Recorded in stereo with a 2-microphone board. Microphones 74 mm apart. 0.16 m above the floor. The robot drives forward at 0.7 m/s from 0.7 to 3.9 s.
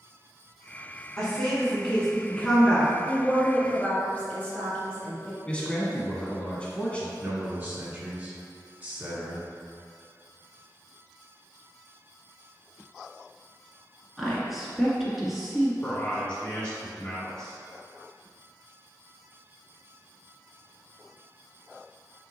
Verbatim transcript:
I say this in case we can come back. And worry of the wrappers and stockings and things. Miss Grantham will have a large fortune. Number of centuries, et cetera. I expected to see. Her eyes, the answer to malice.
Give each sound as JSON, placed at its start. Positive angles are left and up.
{"t": 1.2, "sound": "a woman speaking", "side_deg": 15, "distance_m": 1.7}
{"t": 3.1, "sound": "a woman speaking", "side_deg": 25, "distance_m": 1.6}
{"t": 5.5, "sound": "a man speaking", "side_deg": 15, "distance_m": 1.1}
{"t": 7.2, "sound": "a man speaking", "side_deg": -25, "distance_m": 1.3}
{"t": 14.2, "sound": "a woman speaking", "side_deg": -5, "distance_m": 1.7}
{"t": 15.8, "sound": "a man speaking", "side_deg": 15, "distance_m": 1.4}